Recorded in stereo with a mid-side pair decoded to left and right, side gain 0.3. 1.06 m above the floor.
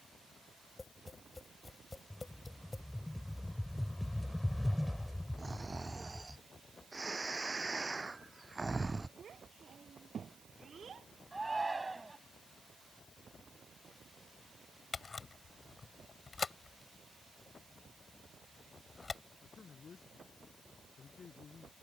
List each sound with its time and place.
0.8 s tapping: 40° left
2.1 s a rattle: 15° left
5.4 s snoring: 25° right
9.2 s a child speaking: 60° right
11.3 s a shout: 20° right
14.9 s a camera shutter: 50° left
19.4 s a man speaking: 65° left